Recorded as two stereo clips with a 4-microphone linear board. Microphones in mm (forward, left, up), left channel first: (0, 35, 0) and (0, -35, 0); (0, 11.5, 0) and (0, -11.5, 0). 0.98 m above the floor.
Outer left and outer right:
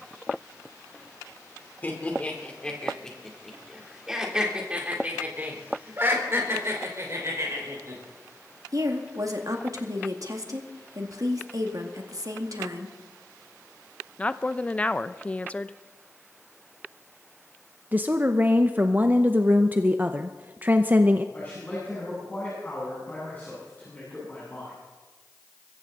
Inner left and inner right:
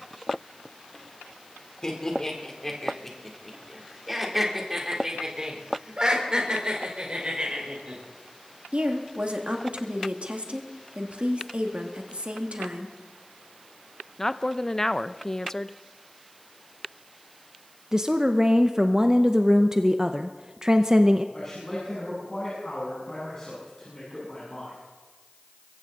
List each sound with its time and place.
1.8 s laughter: 25° left (ahead or behind), 3.5 m; by 8.0 s 50° right (ahead or behind), 5 m
8.7 s a woman speaking: 60° right (ahead or behind), 2 m
14.2 s a woman speaking: 20° left (ahead or behind), 0.6 m
17.9 s a woman speaking: 25° right (ahead or behind), 0.8 m
21.3 s a man speaking: 25° left (ahead or behind), 7.5 m